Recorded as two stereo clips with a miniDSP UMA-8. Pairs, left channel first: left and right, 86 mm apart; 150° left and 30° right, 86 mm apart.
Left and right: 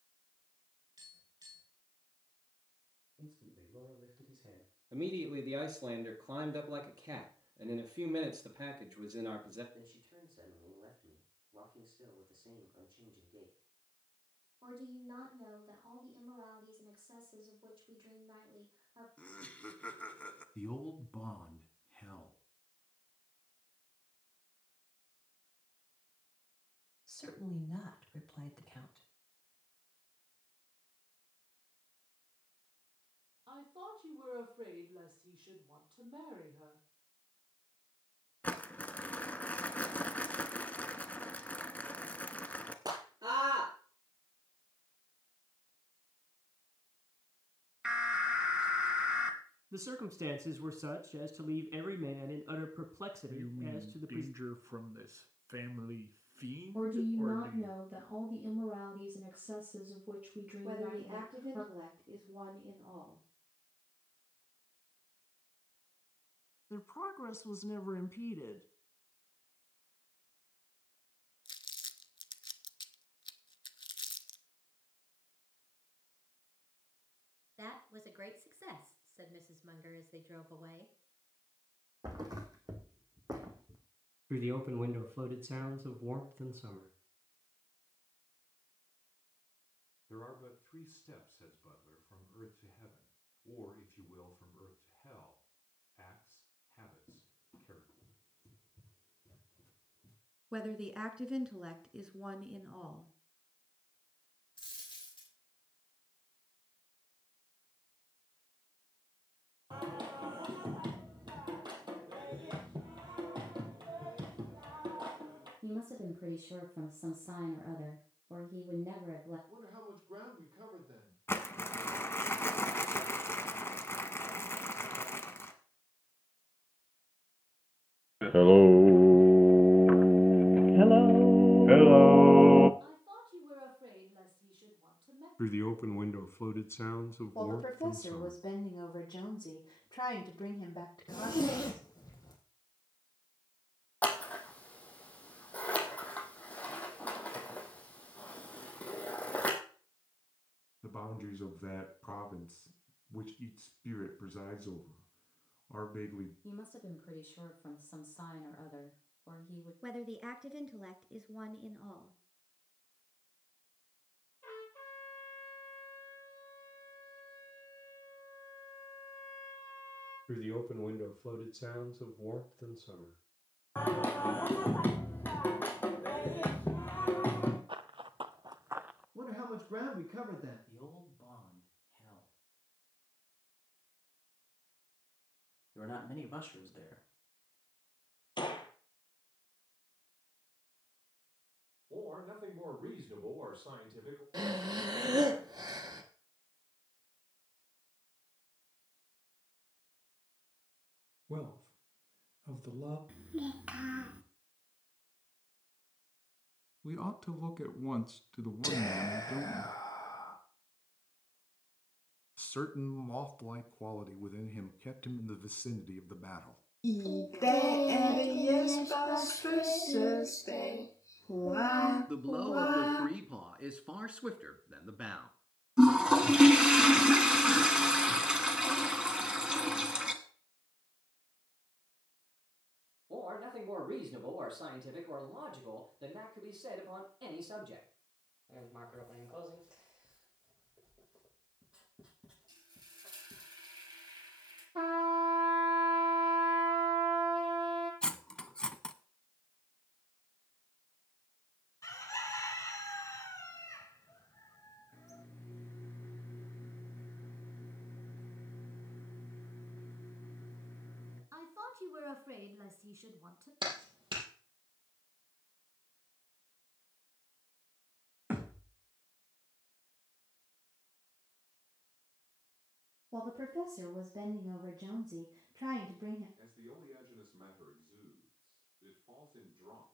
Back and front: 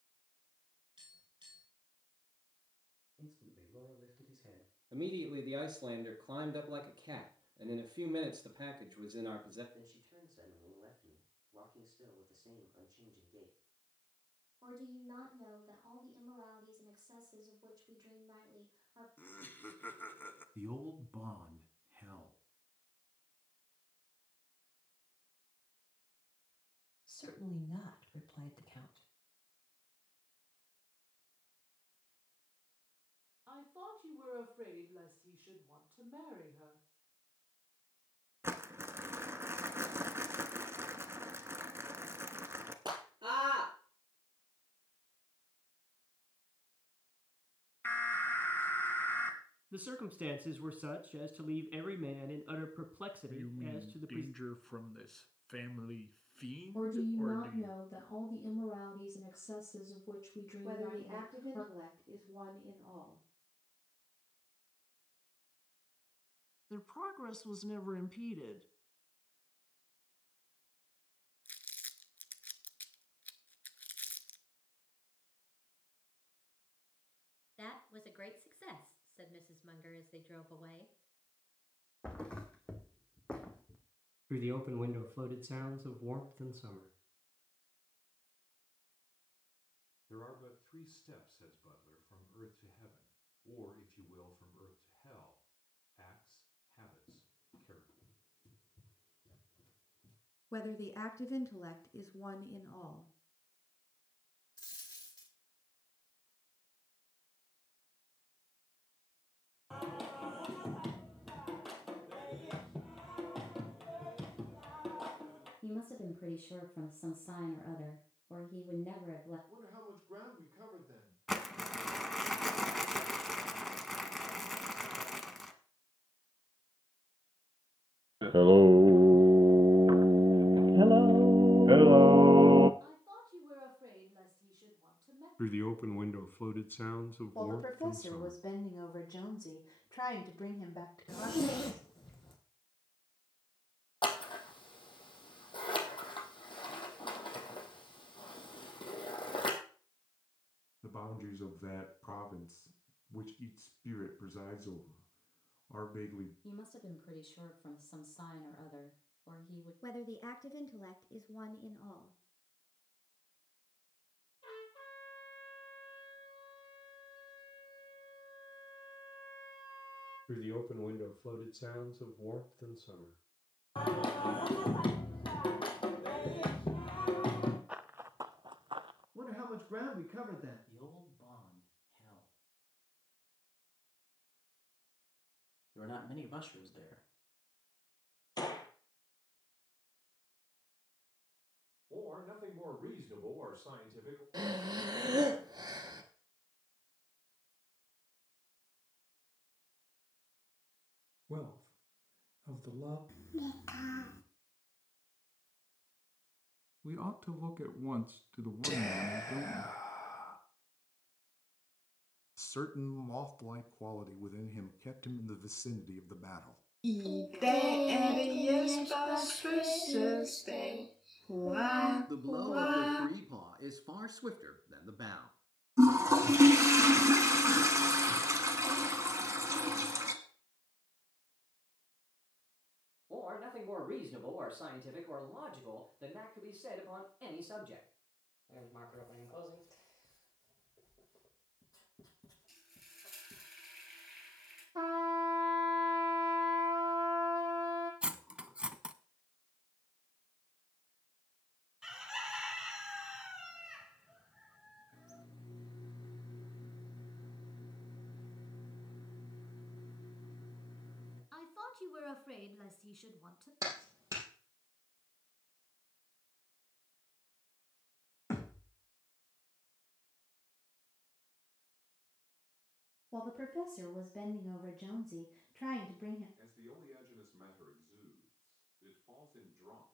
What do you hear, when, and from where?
1.0 s tapping: 55° right, 8 m
3.2 s a man speaking: 115° right, 8 m
4.9 s a man speaking: 55° right, 3 m
9.7 s a man speaking: 70° right, 9 m
14.6 s a woman speaking: 70° right, 9 m
19.2 s laughter: 140° left, 1.4 m
20.6 s a man speaking: 20° left, 1.5 m
27.1 s a woman speaking: 175° left, 8 m
33.5 s a woman speaking: 100° right, 8 m
38.4 s crumpling: 20° left, 1.1 m
42.9 s a scream: 55° right, 9.5 m
47.8 s an alarm: 165° right, 2 m
49.7 s a man speaking: 90° right, 1.3 m
53.3 s a man speaking: 125° right, 1.7 m
56.7 s a woman speaking: 160° right, 4 m
60.6 s a woman speaking: 80° right, 9.5 m
66.7 s a woman speaking: 75° left, 1.1 m
71.5 s crumpling: 80° left, 0.6 m
77.6 s a woman speaking: 140° right, 2.5 m
82.0 s a thud: 130° right, 2 m
84.3 s a man speaking: 65° right, 1.6 m
90.1 s a man speaking: 155° left, 8 m
97.1 s a cupboard door: 145° left, 5 m
100.5 s a woman speaking: 170° right, 1.9 m
104.6 s a dropped coin: 115° left, 5 m
109.7 s singing: 120° right, 3.5 m
115.6 s a woman speaking: 140° right, 3 m
119.5 s a man speaking: 85° right, 7.5 m
121.3 s crumpling: 65° left, 1.3 m
128.2 s singing: 10° right, 0.7 m
132.8 s a woman speaking: 75° right, 7 m
135.4 s a man speaking: 110° left, 1.3 m
137.3 s a woman speaking: 120° left, 5.5 m
141.1 s a zipper: 135° left, 3 m
144.0 s scissors: 165° left, 2 m
150.8 s a man speaking: 150° left, 1.7 m
156.4 s a woman speaking: 155° left, 5.5 m
159.8 s a woman speaking: 175° right, 2.0 m
164.4 s a trumpet: 155° left, 3.5 m
170.3 s a man speaking: 165° left, 7 m
173.8 s singing: 160° left, 2.5 m
177.7 s running footsteps: 105° right, 1.1 m; by 179.1 s 10° right, 0.9 m
179.2 s a man speaking: 85° right, 2 m
180.7 s a man speaking: 155° left, 5 m
185.8 s a man speaking: 155° left, 7 m
188.4 s a gunshot: 115° left, 1.5 m
191.9 s a man speaking: 80° right, 8 m
194.3 s breathing: 60° right, 1.8 m
201.3 s a man speaking: 70° right, 3 m
203.1 s a child speaking: 160° right, 1.4 m
206.8 s a man speaking: 5° left, 1.3 m
208.6 s whispering: 115° left, 2.5 m
212.4 s a man speaking: 145° left, 1.3 m
216.8 s singing: 60° left, 1.0 m
222.1 s a man speaking: 15° right, 1.5 m
225.8 s a toilet flushing: 15° right, 1.6 m
233.1 s a man speaking: 100° right, 6.5 m
238.5 s writing: 170° right, 6 m
242.5 s frying: 115° right, 3.5 m
244.8 s a trumpet: 70° right, 2.5 m
248.0 s cutlery clinking: 25° left, 0.6 m
251.8 s a bird: 55° left, 1.8 m
254.9 s a microwave: 155° left, 2.5 m
261.3 s a woman speaking: 125° right, 2 m
263.6 s a clap: 75° right, 4.5 m
268.3 s a thud: 155° right, 4 m
273.1 s a woman speaking: 120° right, 3.5 m
276.4 s a man speaking: 85° right, 8.5 m